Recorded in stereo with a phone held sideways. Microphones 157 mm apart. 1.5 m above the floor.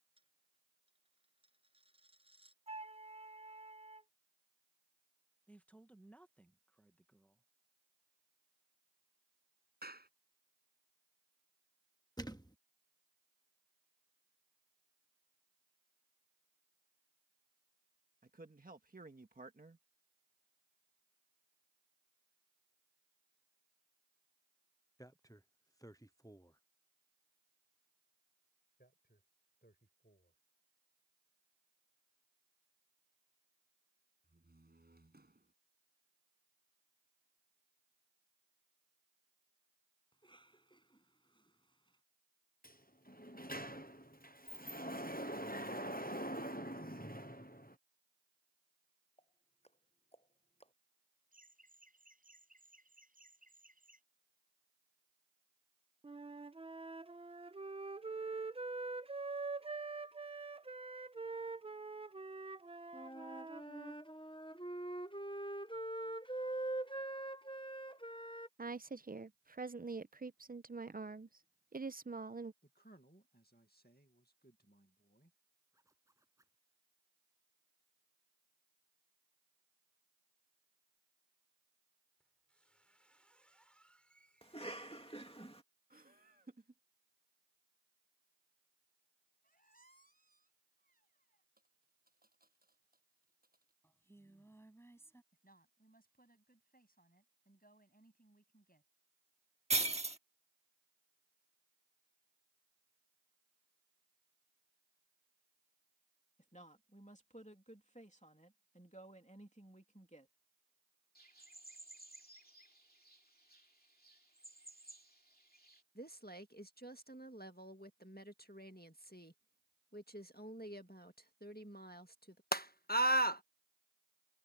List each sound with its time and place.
0.2 s a dropped coin: 35° right (ahead or behind)
2.7 s a flute: 40° right (ahead or behind)
5.5 s a man speaking: 10° left (ahead or behind)
9.8 s a clap: 80° right
12.2 s a thud: 25° left (ahead or behind)
18.2 s a man speaking: 65° right (ahead or behind)
25.0 s a man speaking: 20° left (ahead or behind)
28.8 s a man speaking: 80° left
34.2 s a door slam: 80° right
40.1 s a cough: 30° left (ahead or behind)
42.6 s a sliding door: 65° left (ahead or behind)
49.2 s ticking: 40° left (ahead or behind)
51.3 s laughter: 60° right (ahead or behind)
56.0 s a flute: 35° right (ahead or behind)
62.9 s a flute: 30° left (ahead or behind)
68.6 s a woman speaking: 65° right (ahead or behind)
72.6 s a man speaking: 80° left
75.7 s a zipper: 20° right (ahead or behind)
82.2 s a squeak: 5° left (ahead or behind)
84.4 s a cough: 40° left (ahead or behind)
85.9 s laughter: 70° right (ahead or behind)
89.4 s a squeak: 65° left (ahead or behind)
91.6 s a dropped coin: 70° right (ahead or behind)
93.8 s singing: 15° left (ahead or behind)
95.3 s a woman speaking: 70° left (ahead or behind)
99.7 s breaking glass: 45° right (ahead or behind)
106.4 s a woman speaking: 50° left (ahead or behind)
111.2 s a bird: 75° left (ahead or behind)
116.0 s a woman speaking: 80° left
122.5 s a scream: 75° left (ahead or behind)